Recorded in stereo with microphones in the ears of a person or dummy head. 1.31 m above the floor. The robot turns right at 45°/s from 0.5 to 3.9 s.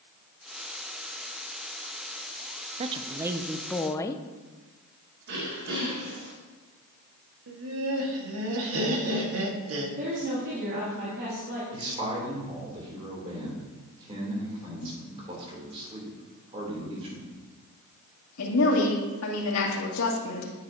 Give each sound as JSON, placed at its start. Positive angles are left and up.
{"t": 2.8, "sound": "a woman speaking", "azimuth_deg": -35, "distance_m": 0.5}
{"t": 5.3, "sound": "throat clearing", "side_deg": -60, "distance_m": 1.6}
{"t": 7.5, "sound": "laughter", "side_deg": -80, "distance_m": 1.9}
{"t": 10.0, "sound": "a woman speaking", "side_deg": -55, "distance_m": 2.5}
{"t": 11.7, "sound": "a man speaking", "side_deg": -35, "distance_m": 3.5}
{"t": 18.4, "sound": "a woman speaking", "side_deg": 90, "distance_m": 2.5}